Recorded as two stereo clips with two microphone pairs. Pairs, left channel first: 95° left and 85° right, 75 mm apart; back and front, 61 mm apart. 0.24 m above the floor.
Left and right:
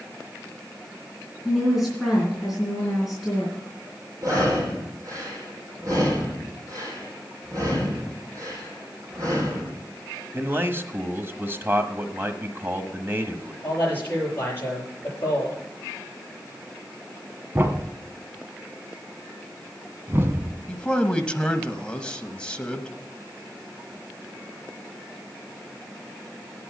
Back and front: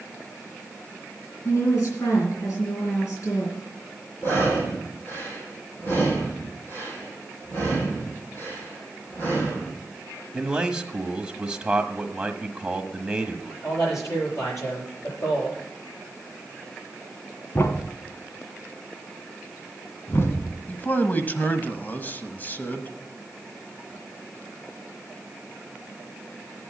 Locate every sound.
1.4 s a woman speaking: 175° right, 3 m
4.2 s breathing: 130° right, 7.5 m
10.3 s a man speaking: 60° right, 1.3 m
13.6 s a man speaking: 155° left, 6.5 m
17.6 s a thud: 140° right, 1.1 m
20.7 s a man speaking: 155° left, 1.1 m